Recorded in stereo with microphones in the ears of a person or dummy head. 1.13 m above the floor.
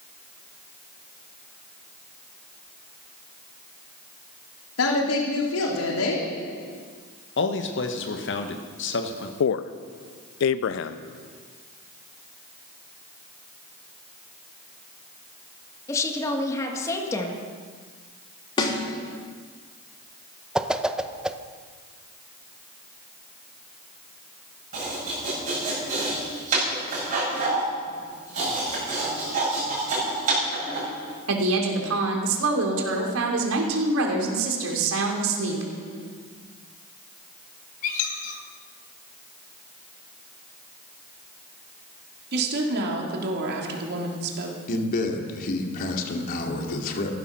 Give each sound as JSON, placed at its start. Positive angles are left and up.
{"t": 4.8, "sound": "a woman speaking", "side_deg": 80, "distance_m": 2.5}
{"t": 7.4, "sound": "a man speaking", "side_deg": 60, "distance_m": 1.4}
{"t": 9.4, "sound": "a man speaking", "side_deg": 65, "distance_m": 0.6}
{"t": 15.9, "sound": "a woman speaking", "side_deg": 20, "distance_m": 1.9}
{"t": 18.6, "sound": "a snare drum", "side_deg": 30, "distance_m": 4.0}
{"t": 20.6, "sound": "a whoosh", "side_deg": 0, "distance_m": 0.7}
{"t": 24.7, "sound": "chopping", "side_deg": -45, "distance_m": 8.0}
{"t": 31.3, "sound": "a woman speaking", "side_deg": -85, "distance_m": 3.0}
{"t": 37.8, "sound": "a squeak", "side_deg": 55, "distance_m": 2.5}
{"t": 42.3, "sound": "a woman speaking", "side_deg": -60, "distance_m": 3.0}
{"t": 44.7, "sound": "a man speaking", "side_deg": 50, "distance_m": 2.5}